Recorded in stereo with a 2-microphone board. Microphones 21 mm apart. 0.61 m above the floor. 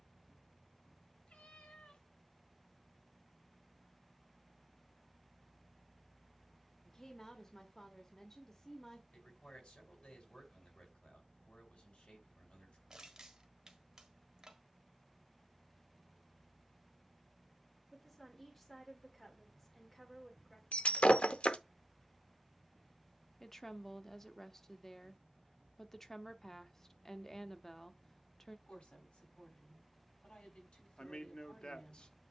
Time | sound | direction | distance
1.3 | a cat meowing | 80° left | 1.2 m
6.8 | a woman speaking | 25° left (ahead or behind) | 1.1 m
9.1 | a man speaking | 75° left (ahead or behind) | 4.5 m
12.9 | crushing | 30° right (ahead or behind) | 1.5 m
17.9 | a woman speaking | 10° left (ahead or behind) | 2.0 m
20.7 | breaking glass | 85° left | 0.6 m
23.4 | a woman speaking | 20° left (ahead or behind) | 0.7 m
28.7 | a woman speaking | 70° left (ahead or behind) | 4 m
31.0 | a man speaking | 60° left (ahead or behind) | 1.1 m